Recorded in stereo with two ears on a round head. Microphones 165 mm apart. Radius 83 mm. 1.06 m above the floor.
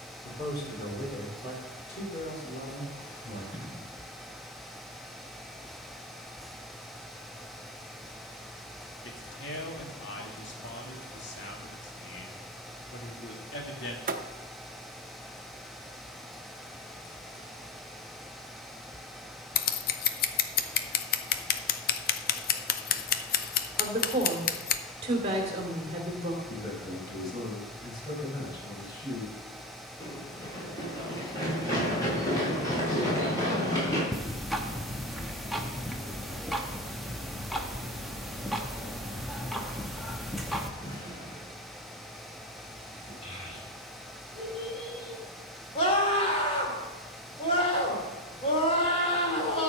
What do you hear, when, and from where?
0.2 s a man speaking: 20° left (ahead or behind), 4 m; by 3.4 s 50° left (ahead or behind), 4 m
3.5 s an explosion: 30° left (ahead or behind), 4 m
9.0 s a man speaking: 65° left (ahead or behind), 2 m
14.1 s a thud: 45° right (ahead or behind), 0.7 m
19.6 s scissors: 50° left (ahead or behind), 0.6 m
23.8 s a woman speaking: 35° right (ahead or behind), 2.5 m
26.5 s a man speaking: 25° left (ahead or behind), 5 m
30.0 s running footsteps: 20° left (ahead or behind), 4.5 m
34.1 s ticking: centre (ahead or behind), 1.0 m
40.8 s an explosion: 25° left (ahead or behind), 5.5 m
43.2 s a child speaking: 30° left (ahead or behind), 6.5 m
45.8 s a scream: 30° left (ahead or behind), 3 m